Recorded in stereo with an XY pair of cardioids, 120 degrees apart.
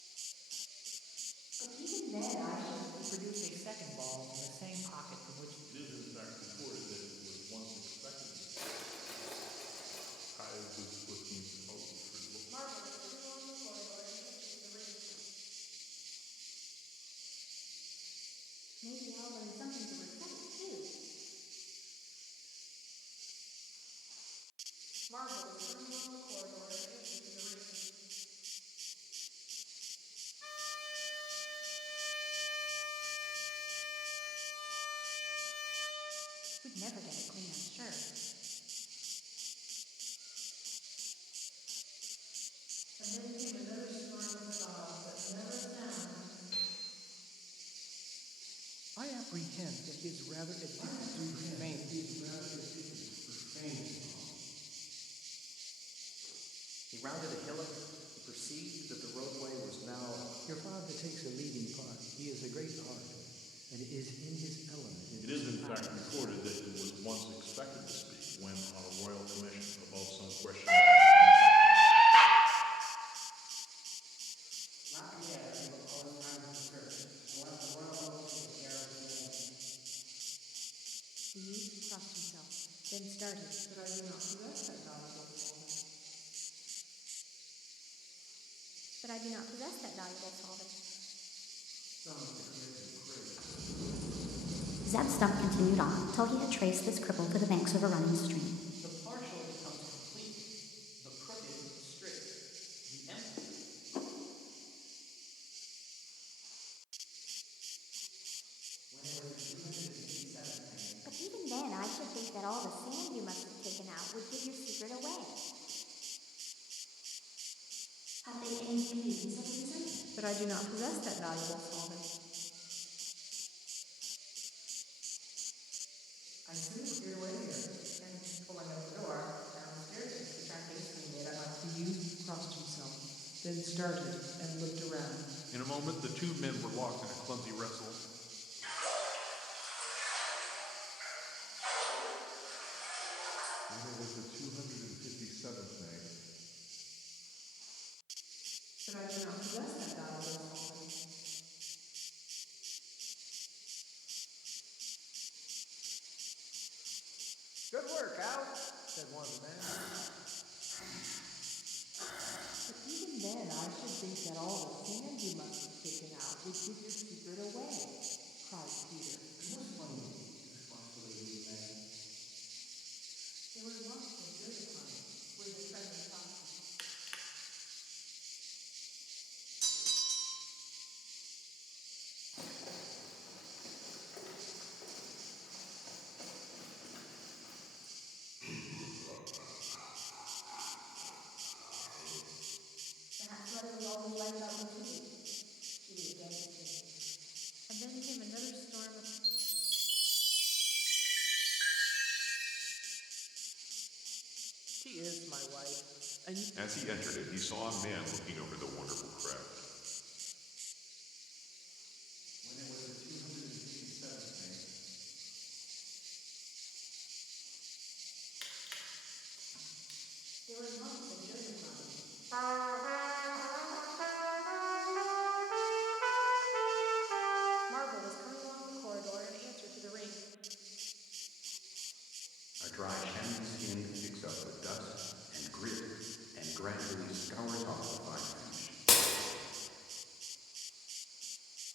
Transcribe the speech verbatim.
But even then, I should produce a second ball in the same pocket from which it is in fact reported that it was once expected. I was looking for the marvelous. Everyone in the corridor is the ring. Maybe I'll learn something to recite too. Marvelous. Everyone in the corridor is the ring. We'd never get it clean, I'm sure. And then came another storm of sobs that never sound. I apprehend it is rather addicted to fame. It is rather addicted to fame. He rounded a hillock. He perceived that the roadway was now... Your father takes a leading part. He is a great artist, and it is in his element. It is in fact recorded that he was once expected to speak when on a royal commission about some question. Not yet, but all the time is occurred. I want the royal host to care of the name. The youth crossed himself, then started. But I do not possess that valuable solvent. But I do not possess that valuable solvent. Zeb continued on till he had traced this cripple to the banks of a running stream. The partial becomes complete, the crooked straight, the empty. But even then, I should think that all the sand you must have taken out would give your secret away. Have they any views of reason? But I do not possess that valuable solvent. I see you're waiting here, and pulling out the door downstairs to track this made up. The youth crossed himself, then started and looked around. In a moment, the two men were locked in a clumsy wrestle. And it was the two hundred fifty-seventh night. But I do not possess that valuable solvent. Good work, Al, said one of the men. But even then, I should think that all the sand you must have taken out would give your secret away, cried Peter. It was funny, responsibly, you man. They were lost in good time, where the present thought. And then came another storm of... She is my wife. And you... As he entered it, he saw a man looking over the wonderful craft. When it was the two hundred fifty-seventh night. There were months of good time. Dry shanty skin picks up the dust and grit and gradually scours off the fine finish.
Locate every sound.
1.6 s a woman speaking: 10° left, 2.5 m; by 2.9 s 40° left, 2.0 m
3.0 s a man speaking: 55° right, 0.8 m
5.7 s a man speaking: 45° right, 1.3 m
8.6 s a drawer: 5° left, 1.1 m
10.3 s a man speaking: 50° left, 0.8 m
12.5 s a woman speaking: 10° left, 2 m
18.8 s a woman speaking: 55° left, 0.7 m
25.1 s a woman speaking: 35° right, 2 m
30.4 s a violin: 40° left, 0.7 m
36.6 s a woman speaking: 20° right, 0.7 m
43.0 s a woman speaking: 55° right, 2.5 m
46.5 s a piano: 65° left, 2 m
49.0 s a man speaking: 20° right, 0.5 m
50.8 s a man speaking: 55° right, 2.0 m
56.9 s a man speaking: 15° right, 0.9 m
60.5 s a man speaking: 40° right, 0.6 m
65.2 s a man speaking: 30° left, 0.9 m
70.7 s a scream: 5° right, 1.5 m
74.9 s a man speaking: straight ahead, 3 m
81.3 s a woman speaking: 40° left, 0.6 m
83.7 s a woman speaking: 70° right, 0.7 m
89.0 s a woman speaking: 20° right, 0.5 m
92.0 s a woman speaking: 45° left, 1.3 m
93.4 s a crack: 5° right, 1.7 m
94.9 s a woman speaking: 65° left, 0.5 m
98.8 s a man speaking: 20° left, 1.5 m
103.4 s dishes clattering: 55° left, 0.5 m
108.9 s a man speaking: 35° right, 2.5 m
111.0 s a woman speaking: 35° left, 0.7 m
118.2 s a woman speaking: 5° left, 2.5 m
120.2 s a woman speaking: 25° left, 0.7 m
126.5 s a man speaking: 40° right, 2.0 m
131.6 s a woman speaking: straight ahead, 0.9 m
135.5 s a man speaking: 25° left, 0.6 m
138.6 s a splash: 20° right, 1.7 m
143.7 s a man speaking: 25° left, 0.6 m
148.9 s a woman speaking: 25° left, 1.5 m
157.7 s a man speaking: 70° left, 0.6 m
159.6 s a gasp: 30° left, 0.6 m
162.7 s a woman speaking: 30° left, 0.7 m
169.4 s a man speaking: 5° left, 1.7 m
173.5 s a woman speaking: 45° right, 1.7 m
176.8 s crushing: straight ahead, 0.7 m
179.6 s a bell: 50° right, 0.6 m
182.3 s a rattle: 55° left, 1.2 m
188.4 s laughter: straight ahead, 2.5 m
193.2 s a woman speaking: 55° right, 1.9 m
197.7 s a woman speaking: 70° left, 0.6 m
199.2 s a chime: 65° right, 1.7 m
204.8 s a woman speaking: 20° right, 0.5 m
206.6 s a man speaking: 25° left, 0.7 m
212.4 s a man speaking: 65° left, 1.8 m
218.4 s crushing: 25° left, 1.1 m
220.5 s a woman speaking: 25° right, 2.5 m
222.3 s a trumpet: 55° right, 0.6 m
227.7 s a woman speaking: 40° right, 0.9 m
232.6 s a man speaking: 50° left, 1.1 m
238.9 s breaking glass: 45° left, 0.9 m